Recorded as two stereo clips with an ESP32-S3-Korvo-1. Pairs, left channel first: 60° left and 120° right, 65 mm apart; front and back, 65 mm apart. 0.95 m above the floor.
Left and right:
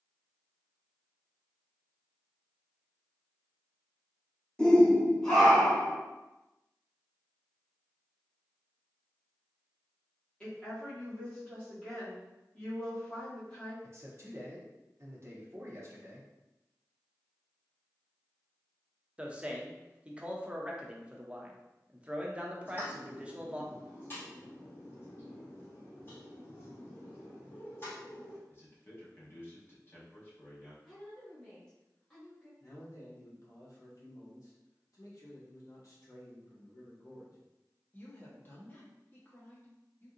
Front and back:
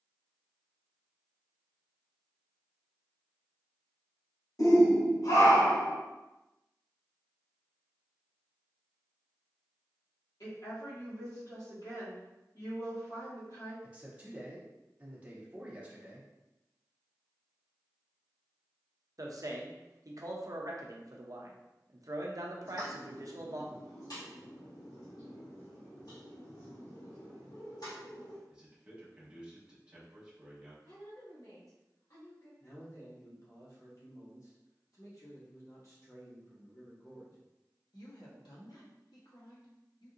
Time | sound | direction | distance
4.6 | a shout | 15° right | 0.9 m
10.4 | a woman speaking | 15° right | 1.8 m
13.8 | a man speaking | 120° right | 0.7 m
19.2 | a man speaking | 170° left | 0.6 m
22.6 | a pop | 5° left | 1.8 m
28.5 | a man speaking | 105° left | 1.1 m
30.9 | a woman speaking | 20° right | 1.6 m
32.6 | a man speaking | 35° left | 1.2 m
37.9 | a woman speaking | straight ahead | 1.1 m